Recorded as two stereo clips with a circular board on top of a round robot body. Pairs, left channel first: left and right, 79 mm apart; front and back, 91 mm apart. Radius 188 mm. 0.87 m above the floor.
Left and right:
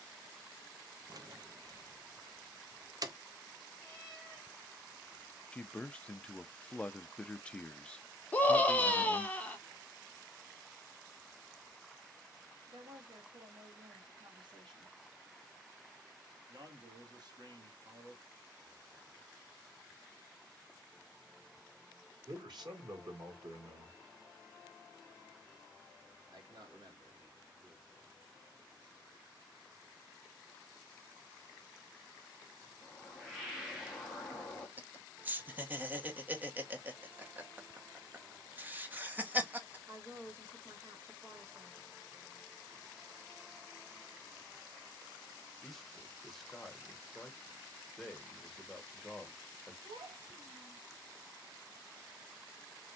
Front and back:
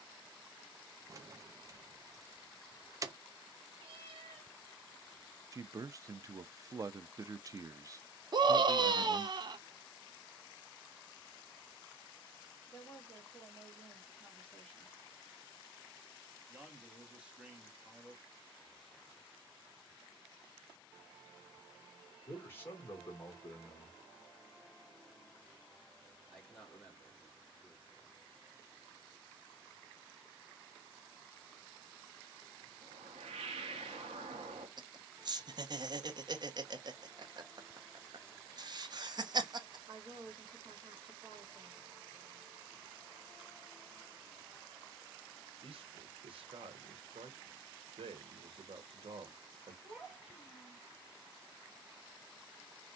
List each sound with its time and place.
1.1 s keys jangling: 125° right, 0.6 m
3.8 s a cat meowing: 175° left, 1.1 m
5.5 s a man speaking: 155° left, 0.6 m
8.3 s a scream: 155° left, 0.9 m
12.7 s a woman speaking: 75° right, 2 m
16.5 s a man speaking: 105° right, 1.5 m
22.2 s a man speaking: 65° right, 1.9 m
26.3 s a man speaking: 80° right, 1.9 m
32.8 s a whoosh: straight behind, 0.7 m
34.8 s laughter: 155° right, 1.0 m
39.9 s a woman speaking: 140° right, 1.6 m
45.6 s a man speaking: 175° left, 1.1 m
49.8 s a child speaking: 100° right, 1.2 m